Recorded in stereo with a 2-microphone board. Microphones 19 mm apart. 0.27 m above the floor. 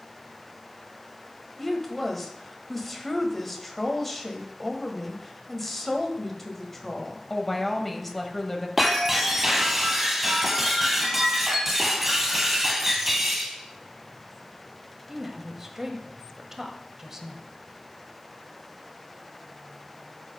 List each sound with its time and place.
1.6 s a woman speaking: 10° left (ahead or behind), 1.3 m
7.3 s a woman speaking: 10° left (ahead or behind), 1.1 m
8.8 s breaking glass: 10° right (ahead or behind), 2 m
15.1 s a woman speaking: 20° right (ahead or behind), 1.2 m